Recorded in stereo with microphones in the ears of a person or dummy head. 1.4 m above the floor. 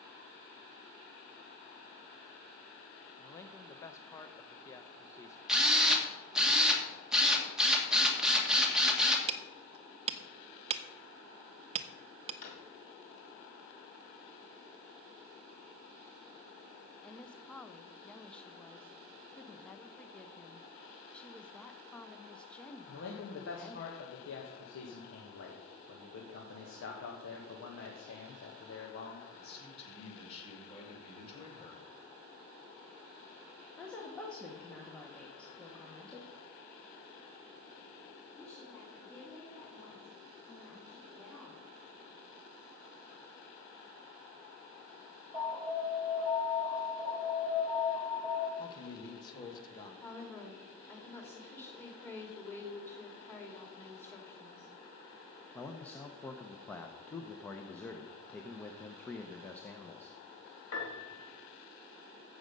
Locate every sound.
3.2 s a man speaking: 15° left (ahead or behind), 0.6 m
5.5 s a drill: 5° right (ahead or behind), 2 m
9.3 s hammering: 45° right (ahead or behind), 0.5 m
12.4 s a drawer: 50° left (ahead or behind), 1.7 m
17.0 s a woman speaking: 5° left (ahead or behind), 0.7 m
22.9 s a man speaking: 70° left (ahead or behind), 1.7 m
29.3 s a man speaking: 35° left (ahead or behind), 5 m
33.8 s a woman speaking: 5° left (ahead or behind), 1.7 m
38.4 s a woman speaking: 10° left (ahead or behind), 4.5 m
45.3 s an alarm: 5° right (ahead or behind), 6.5 m
48.6 s a man speaking: 25° left (ahead or behind), 2 m
50.0 s a woman speaking: 15° left (ahead or behind), 2.5 m
55.5 s a man speaking: 10° left (ahead or behind), 0.7 m
60.7 s a piano: 85° left, 2.5 m